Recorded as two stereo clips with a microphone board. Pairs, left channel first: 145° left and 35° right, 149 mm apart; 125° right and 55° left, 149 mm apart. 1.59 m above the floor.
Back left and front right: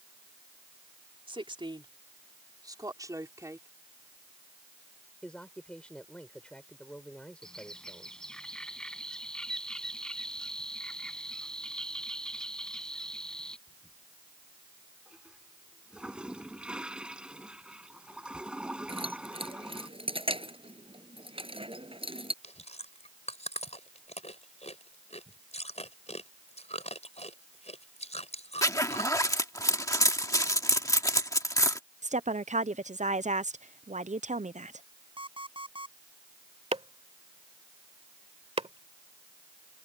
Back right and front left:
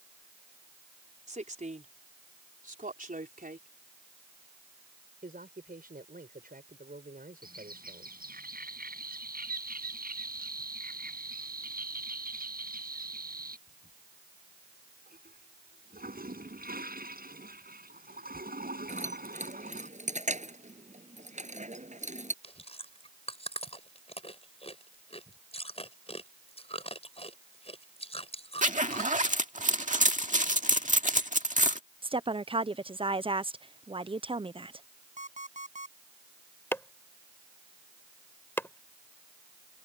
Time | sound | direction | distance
1.3 | a woman speaking | 20° left | ?
5.2 | a man speaking | 60° left | ?
7.4 | a bird | 60° left | ?
13.7 | a toilet flushing | 50° left | ?
18.9 | keys jangling | 20° left | ?
22.4 | chewing | 170° right | ?
28.6 | a zipper | 80° left | ?
32.0 | a woman speaking | straight ahead | ?
35.2 | an alarm clock | 20° left | ?
36.7 | chopping | 55° right | ?